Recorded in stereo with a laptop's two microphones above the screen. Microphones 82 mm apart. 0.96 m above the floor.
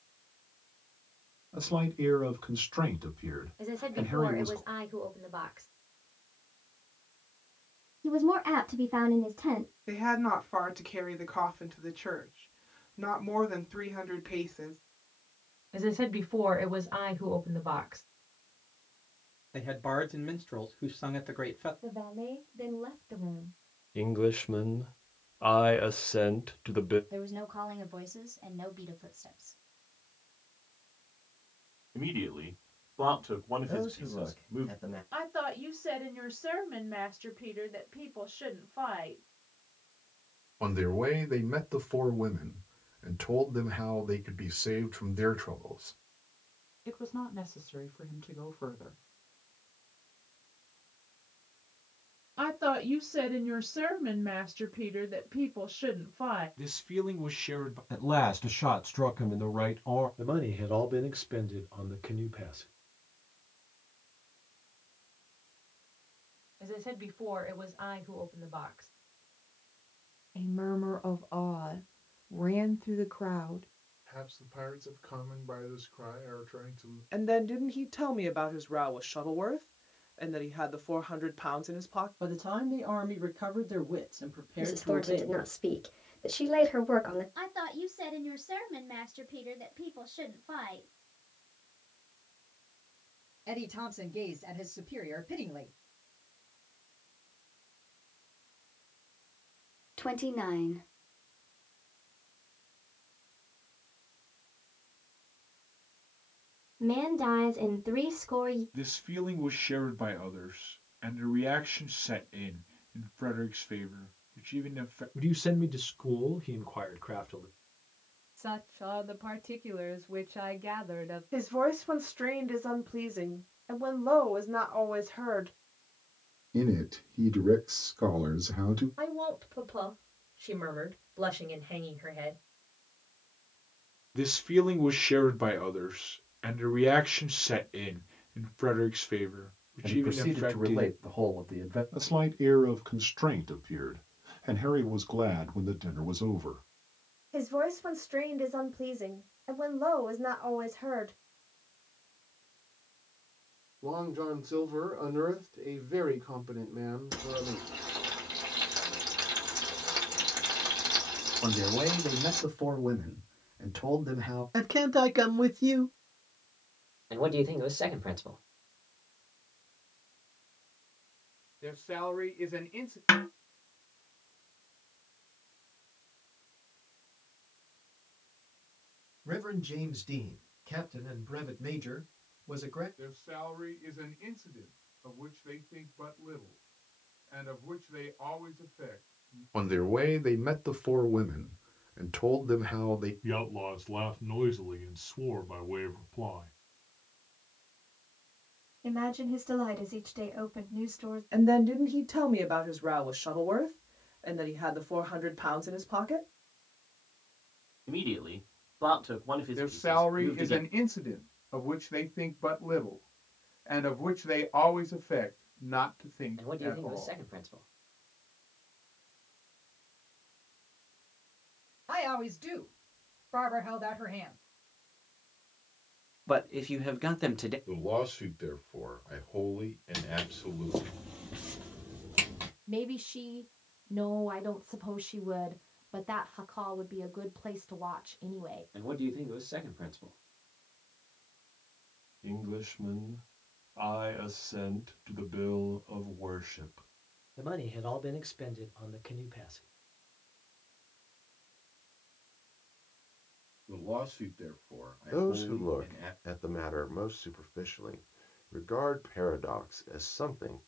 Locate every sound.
1.5 s a man speaking: 75° right (ahead or behind), 1.2 m
3.6 s a woman speaking: 50° right (ahead or behind), 1.2 m
8.0 s a woman speaking: 40° right (ahead or behind), 1.1 m
9.9 s a woman speaking: 5° left (ahead or behind), 0.8 m
15.7 s a woman speaking: 50° right (ahead or behind), 1.6 m
19.5 s a man speaking: 20° left (ahead or behind), 0.7 m
21.8 s a woman speaking: 75° right (ahead or behind), 1.2 m
23.9 s a man speaking: 15° left (ahead or behind), 0.7 m
27.1 s a woman speaking: 50° right (ahead or behind), 1.4 m
31.9 s a man speaking: 45° right (ahead or behind), 1.1 m
33.7 s a man speaking: 15° left (ahead or behind), 1.2 m
35.1 s a woman speaking: 25° right (ahead or behind), 0.9 m
40.6 s a man speaking: 25° right (ahead or behind), 1.1 m
46.9 s a woman speaking: 30° left (ahead or behind), 0.9 m
52.4 s a woman speaking: 45° right (ahead or behind), 0.7 m
56.6 s a man speaking: 10° right (ahead or behind), 0.9 m
57.9 s a man speaking: 30° left (ahead or behind), 1.1 m
60.2 s a man speaking: 25° right (ahead or behind), 0.7 m
66.6 s a woman speaking: 65° right (ahead or behind), 1.3 m
70.3 s a woman speaking: 25° left (ahead or behind), 0.5 m
74.1 s a man speaking: 20° right (ahead or behind), 0.8 m
77.1 s a woman speaking: centre (ahead or behind), 0.6 m
82.2 s a woman speaking: 55° right (ahead or behind), 0.9 m
84.6 s a woman speaking: 5° left (ahead or behind), 0.8 m
87.3 s a woman speaking: 60° right (ahead or behind), 1.1 m
93.5 s a woman speaking: 50° right (ahead or behind), 1.6 m
100.0 s a woman speaking: 20° left (ahead or behind), 0.7 m
106.8 s a woman speaking: 50° right (ahead or behind), 1.1 m
108.7 s a man speaking: 30° right (ahead or behind), 0.9 m
115.2 s a man speaking: centre (ahead or behind), 1.0 m
118.4 s a woman speaking: 35° right (ahead or behind), 0.6 m
121.3 s a woman speaking: 20° right (ahead or behind), 0.6 m
126.5 s a man speaking: 50° right (ahead or behind), 0.9 m
129.0 s a woman speaking: 55° right (ahead or behind), 1.4 m
134.2 s a man speaking: 10° right (ahead or behind), 0.7 m
139.8 s a man speaking: 25° right (ahead or behind), 1.1 m
141.9 s a man speaking: 55° right (ahead or behind), 0.6 m
147.3 s a woman speaking: 35° right (ahead or behind), 1.0 m
153.8 s a man speaking: 55° right (ahead or behind), 1.2 m
157.1 s frying: 55° right (ahead or behind), 1.0 m
161.4 s a man speaking: 60° right (ahead or behind), 1.2 m
164.5 s a man speaking: 50° right (ahead or behind), 0.5 m
167.1 s a man speaking: 65° right (ahead or behind), 1.1 m
171.6 s a man speaking: 20° left (ahead or behind), 0.9 m
173.1 s a snare drum: 40° left (ahead or behind), 0.6 m
179.2 s a man speaking: 45° right (ahead or behind), 1.6 m
183.0 s a man speaking: 50° right (ahead or behind), 1.4 m
189.5 s a man speaking: 15° right (ahead or behind), 0.7 m
193.2 s a man speaking: 5° right (ahead or behind), 0.9 m
198.8 s a woman speaking: 55° right (ahead or behind), 1.4 m
201.3 s a woman speaking: 50° right (ahead or behind), 1.1 m
207.9 s a man speaking: 50° right (ahead or behind), 1.3 m
209.6 s a man speaking: 40° left (ahead or behind), 0.7 m
216.4 s a man speaking: 45° right (ahead or behind), 1.0 m
221.9 s a woman speaking: 25° right (ahead or behind), 0.9 m
226.3 s a man speaking: 5° right (ahead or behind), 0.5 m
227.7 s a man speaking: centre (ahead or behind), 1.0 m
229.9 s footsteps: 5° left (ahead or behind), 1.1 m; by 232.5 s 30° right (ahead or behind), 1.2 m
232.7 s a woman speaking: 20° right (ahead or behind), 0.6 m
238.7 s a man speaking: 65° right (ahead or behind), 0.8 m
242.2 s a man speaking: 55° right (ahead or behind), 1.2 m
247.4 s a man speaking: 10° left (ahead or behind), 0.7 m
253.7 s a man speaking: 45° right (ahead or behind), 1.1 m
255.1 s a man speaking: 30° left (ahead or behind), 0.6 m